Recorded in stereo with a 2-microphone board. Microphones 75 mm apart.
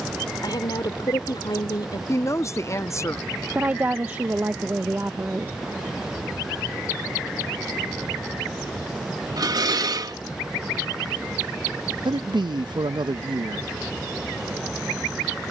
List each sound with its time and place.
0.4 s a woman speaking: 70° left (ahead or behind)
2.1 s a woman speaking: 40° left (ahead or behind)
3.5 s a woman speaking: 25° right (ahead or behind)
9.4 s dishes clattering: 60° right (ahead or behind)
12.1 s a man speaking: 80° right